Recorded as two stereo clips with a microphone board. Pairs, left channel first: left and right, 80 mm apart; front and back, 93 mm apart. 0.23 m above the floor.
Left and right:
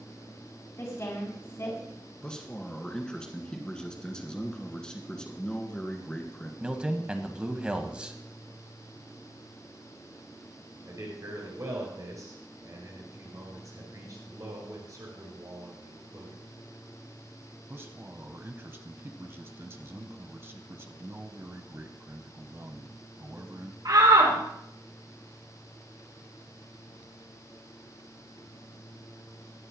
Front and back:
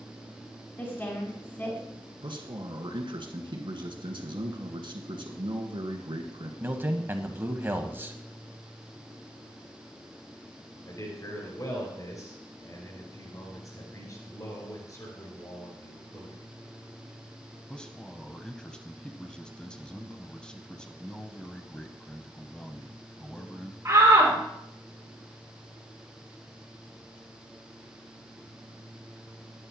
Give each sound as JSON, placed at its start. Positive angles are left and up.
{"t": 0.8, "sound": "a woman speaking", "azimuth_deg": 60, "distance_m": 2.5}
{"t": 2.2, "sound": "a man speaking", "azimuth_deg": 170, "distance_m": 2.0}
{"t": 6.6, "sound": "a man speaking", "azimuth_deg": -150, "distance_m": 1.3}
{"t": 10.8, "sound": "a man speaking", "azimuth_deg": -50, "distance_m": 4.5}
{"t": 17.7, "sound": "a man speaking", "azimuth_deg": -70, "distance_m": 1.1}
{"t": 23.9, "sound": "a shout", "azimuth_deg": -120, "distance_m": 5.0}